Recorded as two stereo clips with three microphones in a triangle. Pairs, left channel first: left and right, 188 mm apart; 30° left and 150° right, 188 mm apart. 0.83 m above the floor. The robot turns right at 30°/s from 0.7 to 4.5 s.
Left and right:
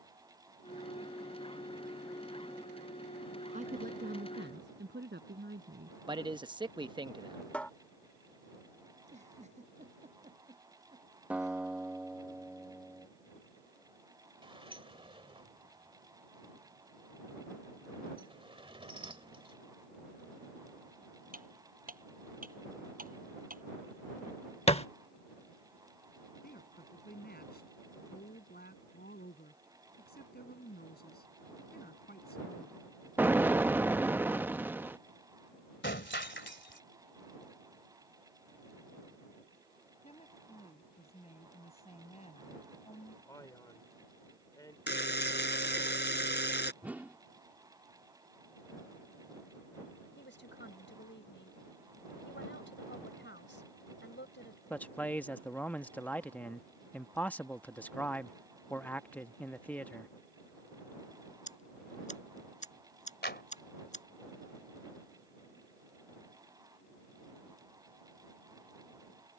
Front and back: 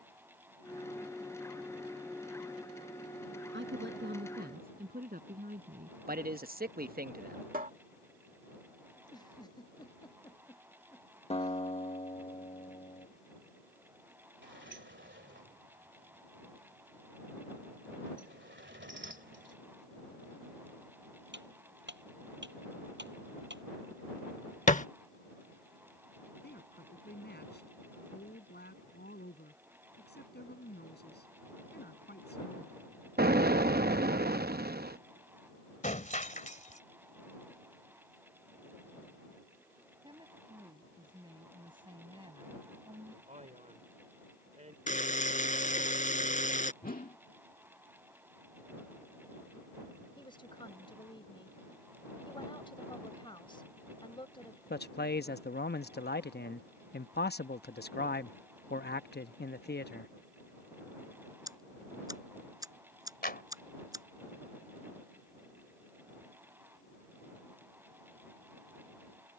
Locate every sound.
3.5 s a woman speaking: 140° right; by 6.0 s 110° right
6.1 s a man speaking: 150° right
7.5 s a cupboard door: 175° left
8.9 s a giggle: 40° right
11.3 s a guitar: 10° right
14.4 s a sliding door: 155° right
21.3 s cutlery clinking: 130° right
24.7 s a thud: 50° left
26.4 s a woman speaking: 60° left
33.2 s an explosion: 170° right
35.8 s breaking glass: 75° left
40.0 s a woman speaking: 145° left
43.2 s a man speaking: 160° left
44.9 s a buzzer: 75° left
46.8 s a whoosh: 10° right
50.2 s a woman speaking: 95° left
54.7 s a man speaking: 10° left
61.5 s ticking: 140° left
63.2 s a clap: 65° left